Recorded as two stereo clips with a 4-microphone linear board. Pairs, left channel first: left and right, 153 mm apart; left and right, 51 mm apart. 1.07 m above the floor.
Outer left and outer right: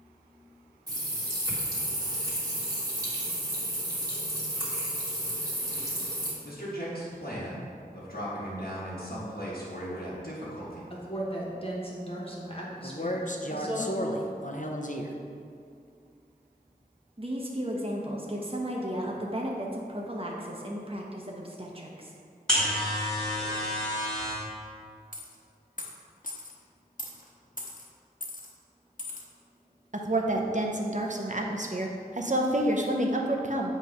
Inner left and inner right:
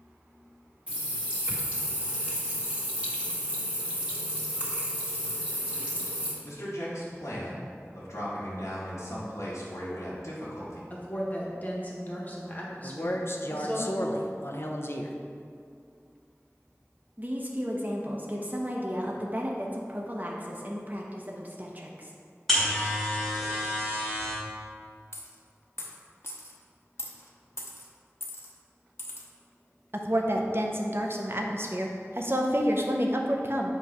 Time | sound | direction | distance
0.9 | a running tap | 20° right (ahead or behind) | 1.6 m
6.4 | a man speaking | 70° left (ahead or behind) | 1.3 m
10.9 | a woman speaking | 35° left (ahead or behind) | 1.2 m
12.8 | a man speaking | 55° left (ahead or behind) | 0.6 m
17.2 | a woman speaking | 35° right (ahead or behind) | 0.8 m
22.5 | a buzzer | 5° left (ahead or behind) | 1.9 m
25.1 | a dropped coin | 60° left (ahead or behind) | 0.9 m
29.9 | a woman speaking | 50° right (ahead or behind) | 0.7 m